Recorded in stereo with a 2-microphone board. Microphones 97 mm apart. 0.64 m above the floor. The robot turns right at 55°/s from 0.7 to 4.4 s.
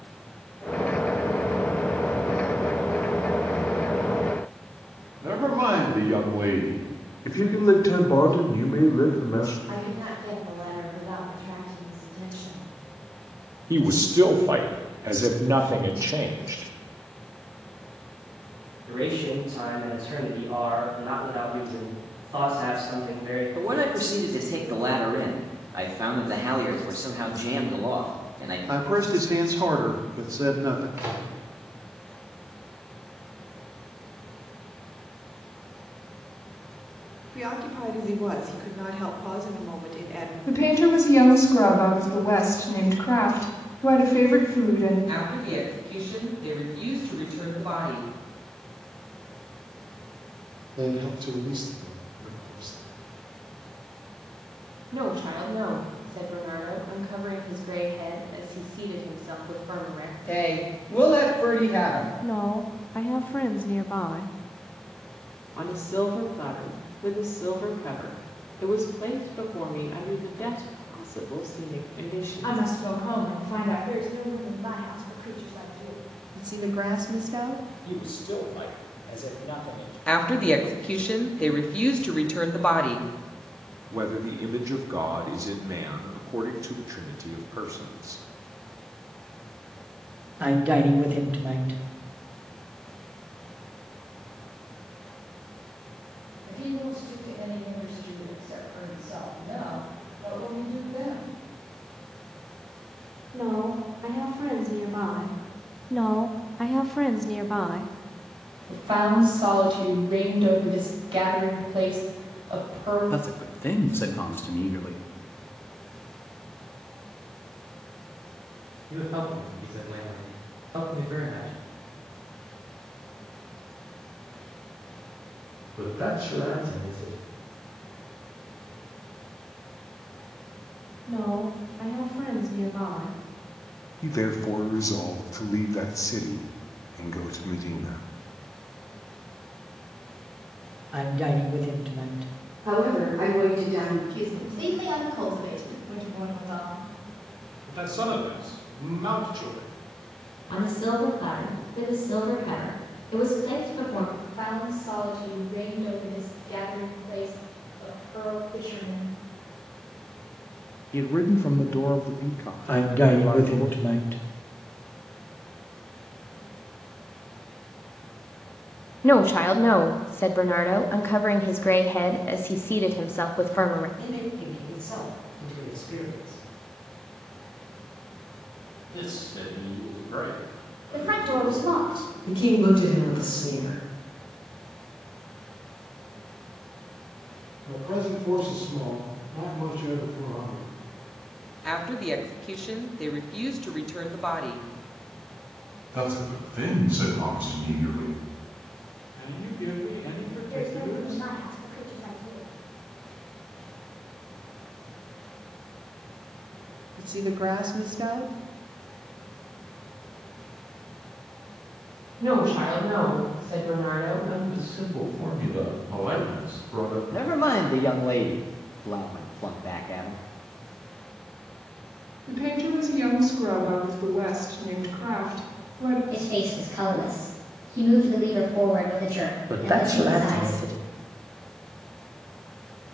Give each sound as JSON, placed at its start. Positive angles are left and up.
{"t": 5.2, "sound": "a man speaking", "side_deg": -30, "distance_m": 1.4}
{"t": 7.2, "sound": "a man speaking", "side_deg": 40, "distance_m": 1.1}
{"t": 9.7, "sound": "a woman speaking", "side_deg": -55, "distance_m": 2.5}
{"t": 13.7, "sound": "a man speaking", "side_deg": -35, "distance_m": 0.9}
{"t": 18.9, "sound": "a man speaking", "side_deg": -55, "distance_m": 4.5}
{"t": 23.6, "sound": "a man speaking", "side_deg": -40, "distance_m": 1.3}
{"t": 28.7, "sound": "a man speaking", "side_deg": -40, "distance_m": 1.0}
{"t": 31.0, "sound": "a microwave", "side_deg": -30, "distance_m": 1.5}
{"t": 37.3, "sound": "a woman speaking", "side_deg": -5, "distance_m": 1.5}
{"t": 40.5, "sound": "a woman speaking", "side_deg": 30, "distance_m": 1.4}
{"t": 45.1, "sound": "a woman speaking", "side_deg": -55, "distance_m": 4.5}
{"t": 50.8, "sound": "a man speaking", "side_deg": -60, "distance_m": 1.8}
{"t": 54.9, "sound": "a woman speaking", "side_deg": -55, "distance_m": 1.1}
{"t": 60.3, "sound": "a woman speaking", "side_deg": 15, "distance_m": 1.4}
{"t": 62.2, "sound": "a woman speaking", "side_deg": 20, "distance_m": 0.5}
{"t": 65.6, "sound": "a woman speaking", "side_deg": 25, "distance_m": 1.0}
{"t": 72.4, "sound": "a woman speaking", "side_deg": 40, "distance_m": 2.0}
{"t": 73.9, "sound": "a woman speaking", "side_deg": -70, "distance_m": 2.5}
{"t": 76.3, "sound": "a woman speaking", "side_deg": -50, "distance_m": 0.9}
{"t": 77.8, "sound": "a man speaking", "side_deg": 70, "distance_m": 2.0}
{"t": 80.1, "sound": "a woman speaking", "side_deg": 10, "distance_m": 0.8}
{"t": 83.9, "sound": "a man speaking", "side_deg": -35, "distance_m": 0.8}
{"t": 90.4, "sound": "a man speaking", "side_deg": -20, "distance_m": 1.0}
{"t": 96.5, "sound": "a woman speaking", "side_deg": -55, "distance_m": 3.5}
{"t": 103.3, "sound": "a woman speaking", "side_deg": -30, "distance_m": 1.8}
{"t": 105.9, "sound": "a woman speaking", "side_deg": 5, "distance_m": 0.6}
{"t": 108.7, "sound": "a woman speaking", "side_deg": -65, "distance_m": 3.5}
{"t": 113.1, "sound": "a man speaking", "side_deg": 25, "distance_m": 0.6}
{"t": 118.9, "sound": "a man speaking", "side_deg": -45, "distance_m": 1.9}
{"t": 125.8, "sound": "a man speaking", "side_deg": -10, "distance_m": 5.0}
{"t": 131.1, "sound": "a woman speaking", "side_deg": -5, "distance_m": 3.0}
{"t": 134.0, "sound": "a man speaking", "side_deg": 35, "distance_m": 0.8}
{"t": 140.9, "sound": "a man speaking", "side_deg": -10, "distance_m": 1.3}
{"t": 142.7, "sound": "a woman speaking", "side_deg": -35, "distance_m": 1.8}
{"t": 144.1, "sound": "a woman speaking", "side_deg": -60, "distance_m": 3.5}
{"t": 147.7, "sound": "a man speaking", "side_deg": -55, "distance_m": 2.0}
{"t": 150.5, "sound": "a woman speaking", "side_deg": 75, "distance_m": 2.0}
{"t": 154.2, "sound": "a woman speaking", "side_deg": 40, "distance_m": 2.5}
{"t": 160.9, "sound": "a man speaking", "side_deg": 25, "distance_m": 0.6}
{"t": 162.7, "sound": "a man speaking", "side_deg": 25, "distance_m": 1.0}
{"t": 169.0, "sound": "a woman speaking", "side_deg": 25, "distance_m": 0.6}
{"t": 174.0, "sound": "a man speaking", "side_deg": 10, "distance_m": 4.0}
{"t": 178.9, "sound": "a man speaking", "side_deg": 45, "distance_m": 3.0}
{"t": 180.9, "sound": "a woman speaking", "side_deg": -60, "distance_m": 2.5}
{"t": 182.3, "sound": "a woman speaking", "side_deg": 70, "distance_m": 2.0}
{"t": 187.7, "sound": "a man speaking", "side_deg": -15, "distance_m": 4.5}
{"t": 191.7, "sound": "a woman speaking", "side_deg": 5, "distance_m": 0.8}
{"t": 195.9, "sound": "a man speaking", "side_deg": -20, "distance_m": 4.5}
{"t": 199.2, "sound": "a man speaking", "side_deg": 35, "distance_m": 1.7}
{"t": 200.5, "sound": "a woman speaking", "side_deg": 20, "distance_m": 3.5}
{"t": 207.0, "sound": "a woman speaking", "side_deg": -55, "distance_m": 0.8}
{"t": 212.2, "sound": "a woman speaking", "side_deg": -50, "distance_m": 4.5}
{"t": 214.5, "sound": "a man speaking", "side_deg": -20, "distance_m": 4.0}
{"t": 217.1, "sound": "a man speaking", "side_deg": 30, "distance_m": 0.6}
{"t": 222.3, "sound": "a woman speaking", "side_deg": -45, "distance_m": 2.0}
{"t": 226.1, "sound": "a woman speaking", "side_deg": -30, "distance_m": 3.5}
{"t": 229.5, "sound": "a man speaking", "side_deg": -40, "distance_m": 1.3}